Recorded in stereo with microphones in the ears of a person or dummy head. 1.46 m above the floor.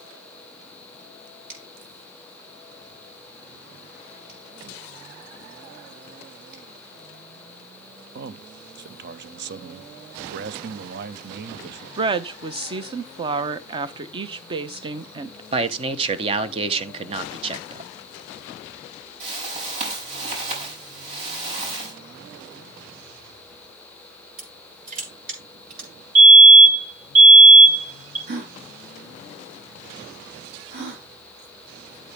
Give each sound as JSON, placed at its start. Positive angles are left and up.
{"t": 1.5, "sound": "a finger snap", "side_deg": -40, "distance_m": 7.0}
{"t": 8.2, "sound": "a man speaking", "side_deg": -55, "distance_m": 0.6}
{"t": 12.0, "sound": "a woman speaking", "side_deg": -25, "distance_m": 0.7}
{"t": 15.5, "sound": "a man speaking", "side_deg": -30, "distance_m": 1.0}
{"t": 19.2, "sound": "a whoosh", "side_deg": -35, "distance_m": 5.5}
{"t": 24.4, "sound": "crushing", "side_deg": -50, "distance_m": 7.5}
{"t": 26.1, "sound": "a fire alarm", "side_deg": -45, "distance_m": 3.5}
{"t": 28.3, "sound": "a gasp", "side_deg": -55, "distance_m": 3.5}